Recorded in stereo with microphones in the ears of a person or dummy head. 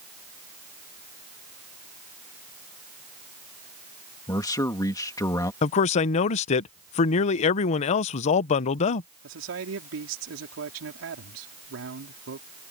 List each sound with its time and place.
4.3 s a man speaking: 15° left (ahead or behind)
5.6 s a man speaking: 35° left (ahead or behind)
9.2 s a man speaking: 75° right (ahead or behind)